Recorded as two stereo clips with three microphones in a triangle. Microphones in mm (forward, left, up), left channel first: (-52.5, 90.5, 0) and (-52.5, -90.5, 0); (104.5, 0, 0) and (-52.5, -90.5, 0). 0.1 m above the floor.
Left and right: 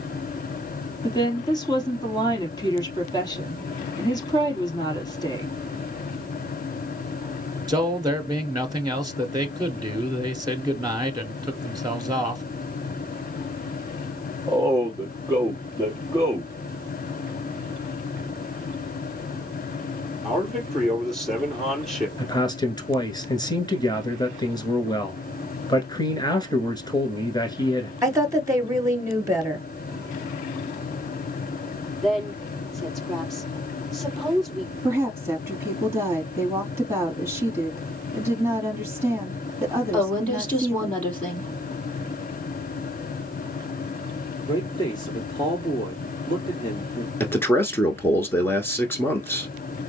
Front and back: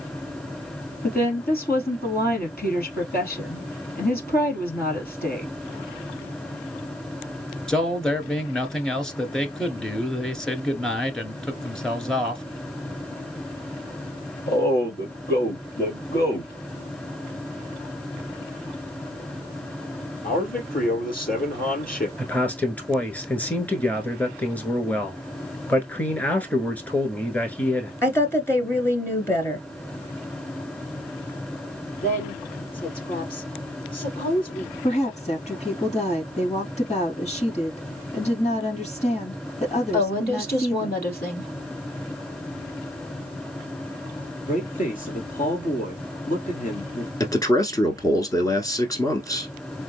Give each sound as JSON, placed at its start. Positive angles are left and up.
{"t": 1.0, "sound": "a woman speaking", "azimuth_deg": 25, "distance_m": 2.5}
{"t": 7.7, "sound": "a man speaking", "azimuth_deg": -50, "distance_m": 1.2}
{"t": 14.5, "sound": "a man speaking", "azimuth_deg": 20, "distance_m": 2.5}
{"t": 20.2, "sound": "a man speaking", "azimuth_deg": 5, "distance_m": 2.5}
{"t": 22.2, "sound": "a man speaking", "azimuth_deg": 100, "distance_m": 1.1}
{"t": 28.0, "sound": "a woman speaking", "azimuth_deg": -35, "distance_m": 1.6}
{"t": 32.0, "sound": "a woman speaking", "azimuth_deg": 5, "distance_m": 3.0}
{"t": 34.8, "sound": "a woman speaking", "azimuth_deg": -15, "distance_m": 3.0}
{"t": 39.9, "sound": "a woman speaking", "azimuth_deg": 10, "distance_m": 3.0}
{"t": 44.5, "sound": "a man speaking", "azimuth_deg": 35, "distance_m": 1.8}
{"t": 47.2, "sound": "a man speaking", "azimuth_deg": 40, "distance_m": 1.1}